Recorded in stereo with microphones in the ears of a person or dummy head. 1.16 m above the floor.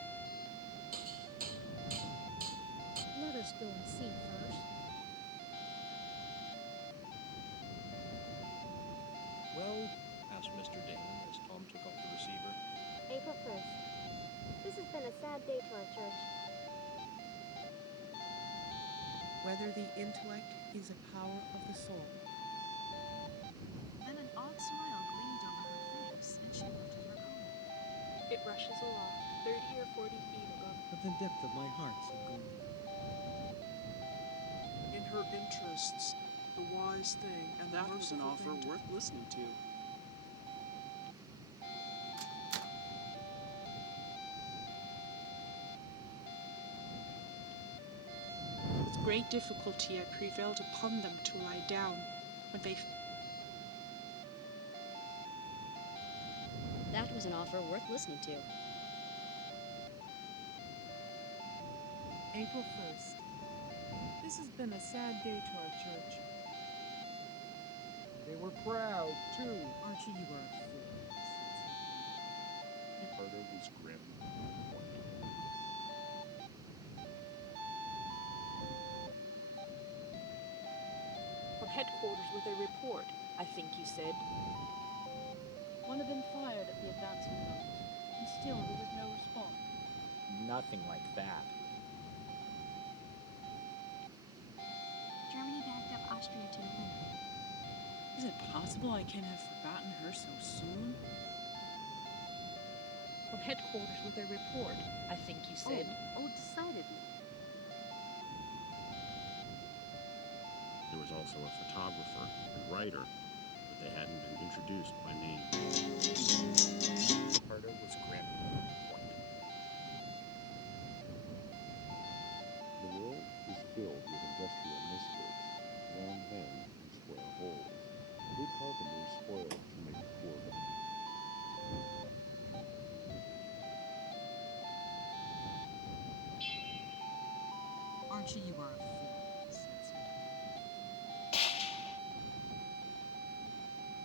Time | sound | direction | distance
0.9 | hammering | 45° right (ahead or behind) | ?
3.1 | a woman speaking | 25° right (ahead or behind) | ?
9.5 | a man speaking | 35° left (ahead or behind) | ?
13.1 | a woman speaking | 10° left (ahead or behind) | ?
19.4 | a woman speaking | 60° right (ahead or behind) | ?
24.0 | a woman speaking | 80° left | ?
28.3 | a woman speaking | 60° left (ahead or behind) | ?
30.9 | a man speaking | 35° left (ahead or behind) | ?
34.9 | a woman speaking | 65° left (ahead or behind) | ?
37.7 | a woman speaking | 75° right (ahead or behind) | ?
42.2 | a microwave | 75° right (ahead or behind) | ?
48.9 | a woman speaking | 55° right (ahead or behind) | ?
56.9 | a woman speaking | 45° left (ahead or behind) | ?
62.3 | a woman speaking | 45° right (ahead or behind) | ?
68.2 | a woman speaking | 15° right (ahead or behind) | ?
69.8 | a woman speaking | 35° left (ahead or behind) | ?
73.2 | a man speaking | 45° right (ahead or behind) | ?
81.6 | a woman speaking | 10° right (ahead or behind) | ?
85.9 | a woman speaking | 15° left (ahead or behind) | ?
90.3 | a man speaking | 25° right (ahead or behind) | ?
95.3 | a woman speaking | 55° left (ahead or behind) | ?
98.2 | a woman speaking | 55° left (ahead or behind) | ?
103.3 | a woman speaking | centre (ahead or behind) | ?
105.7 | a woman speaking | 75° left (ahead or behind) | ?
110.9 | a man speaking | 35° left (ahead or behind) | ?
115.5 | a guitar | 35° left (ahead or behind) | ?
117.5 | a man speaking | 50° left (ahead or behind) | ?
122.8 | a man speaking | 20° right (ahead or behind) | ?
129.5 | a thud | 60° right (ahead or behind) | ?
136.4 | a bell | 5° left (ahead or behind) | ?
138.1 | a woman speaking | 75° left (ahead or behind) | ?
141.3 | a gunshot | 35° left (ahead or behind) | ?